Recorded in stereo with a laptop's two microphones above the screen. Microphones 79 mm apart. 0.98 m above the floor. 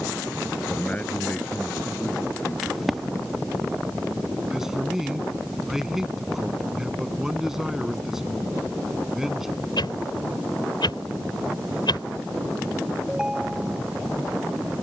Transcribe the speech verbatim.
Imagination is complete. As for me, I hate the cook and have but one desire at this moment: vengeance.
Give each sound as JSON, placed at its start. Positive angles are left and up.
{"t": 0.7, "sound": "a man speaking", "side_deg": 15}
{"t": 2.6, "sound": "a crack", "side_deg": -5}
{"t": 4.5, "sound": "a man speaking", "side_deg": -5}
{"t": 9.8, "sound": "a whoosh", "side_deg": 75}
{"t": 13.1, "sound": "a ringtone", "side_deg": -10}